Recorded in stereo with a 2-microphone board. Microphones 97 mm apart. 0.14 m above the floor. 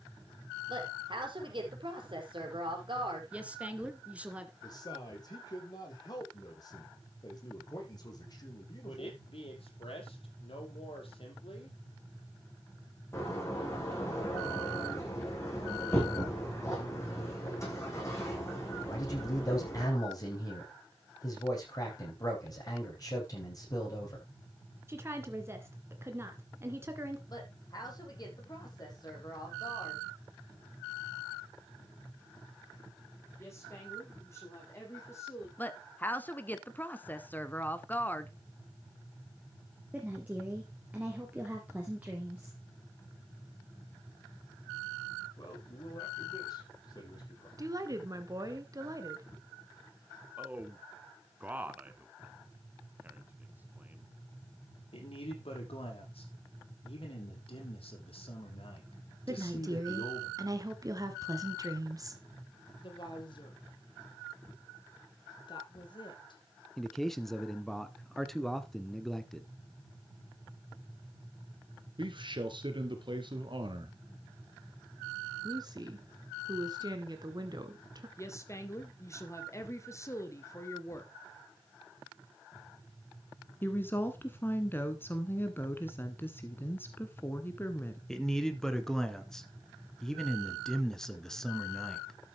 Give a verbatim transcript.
But how should we get the process server off guard? Yes, Spangler, you shall have it. Besides, he could not help noticing that his new acquaintance was extremely beautiful. Would it be expressed no more simply? Why did you leave those animals in here? His voice cracked and broke as anger choked him and spilled over. She tried to resist, but could not, and he took her in. But how should we get the process server off guard? Yes, Spangler, you shall have every facility. But how should we get the process server off guard? Good night, dearie, and I hope you'll have pleasant dreams. Well, you will after this, said Mister Cross. Delighted, my boy, delighted. Oh, God, I hope. Harrington exclaimed. It needed but a glance, even in the dimness of the summer night. Good night, dearie, old... and I hope you'll have pleasant dreams. The Valzur. That was it. Indications of it in Bach are too often neglected. He shall sit in the place of honor. Lucy, who was standing at the window, took... Yes, Spangler, you shall have every facility for your work. He resolved to find out something about his antecedents before he permitted. It needed but a glance, even in the dimness of the summer night.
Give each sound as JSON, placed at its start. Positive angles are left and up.
{"t": 0.7, "sound": "a woman speaking", "side_deg": -55, "distance_m": 4.0}
{"t": 3.3, "sound": "a woman speaking", "side_deg": -10, "distance_m": 1.9}
{"t": 4.6, "sound": "a man speaking", "side_deg": 45, "distance_m": 5.5}
{"t": 8.8, "sound": "a man speaking", "side_deg": 75, "distance_m": 5.0}
{"t": 13.1, "sound": "a door slam", "side_deg": 30, "distance_m": 6.5}
{"t": 18.9, "sound": "a man speaking", "side_deg": 40, "distance_m": 8.5}
{"t": 24.9, "sound": "a woman speaking", "side_deg": -25, "distance_m": 2.0}
{"t": 27.3, "sound": "a woman speaking", "side_deg": 45, "distance_m": 5.5}
{"t": 33.4, "sound": "a woman speaking", "side_deg": 30, "distance_m": 7.0}
{"t": 35.6, "sound": "a woman speaking", "side_deg": 20, "distance_m": 1.0}
{"t": 39.9, "sound": "a woman speaking", "side_deg": -15, "distance_m": 2.5}
{"t": 45.4, "sound": "a man speaking", "side_deg": 45, "distance_m": 6.0}
{"t": 47.6, "sound": "a woman speaking", "side_deg": -35, "distance_m": 1.5}
{"t": 50.4, "sound": "a man speaking", "side_deg": -15, "distance_m": 1.1}
{"t": 54.9, "sound": "a man speaking", "side_deg": 75, "distance_m": 5.0}
{"t": 59.3, "sound": "a woman speaking", "side_deg": -35, "distance_m": 2.0}
{"t": 62.8, "sound": "a woman speaking", "side_deg": 55, "distance_m": 4.0}
{"t": 66.8, "sound": "a man speaking", "side_deg": 5, "distance_m": 1.1}
{"t": 72.0, "sound": "a man speaking", "side_deg": -55, "distance_m": 2.5}
{"t": 75.4, "sound": "a woman speaking", "side_deg": -45, "distance_m": 1.6}
{"t": 78.2, "sound": "a woman speaking", "side_deg": 30, "distance_m": 1.9}
{"t": 83.6, "sound": "a woman speaking", "side_deg": 25, "distance_m": 1.4}
{"t": 88.1, "sound": "a man speaking", "side_deg": 5, "distance_m": 1.6}